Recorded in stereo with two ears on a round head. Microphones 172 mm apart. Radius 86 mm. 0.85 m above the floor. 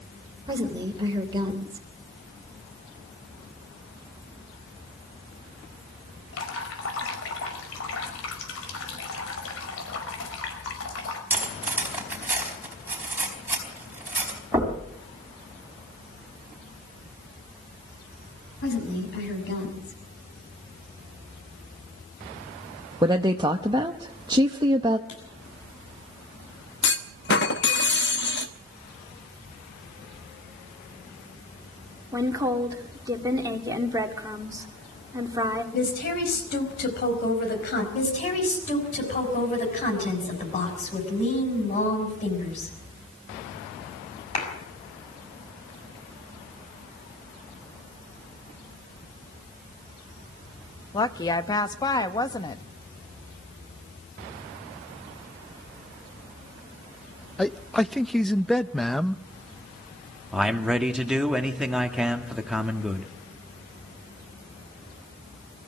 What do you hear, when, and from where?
0.5 s a woman speaking: 25° right (ahead or behind), 3 m
6.3 s dripping: 75° left (ahead or behind), 5.5 m
11.3 s cutlery clinking: 10° right (ahead or behind), 4 m
14.5 s knocking: 15° right (ahead or behind), 4 m
18.6 s a woman speaking: 60° left (ahead or behind), 6.5 m
23.0 s a woman speaking: 20° right (ahead or behind), 0.7 m
25.1 s writing: 80° left, 9 m
26.8 s a clunk: 60° left (ahead or behind), 1.1 m
32.1 s a woman speaking: 20° right (ahead or behind), 2 m
35.7 s a woman speaking: 50° left (ahead or behind), 4.5 m
37.9 s a woman speaking: 40° left (ahead or behind), 6.5 m
44.4 s a clap: 35° left (ahead or behind), 6 m
50.9 s a woman speaking: 20° left (ahead or behind), 0.9 m
57.4 s a man speaking: 5° left (ahead or behind), 0.5 m
60.3 s a man speaking: 5° right (ahead or behind), 1.6 m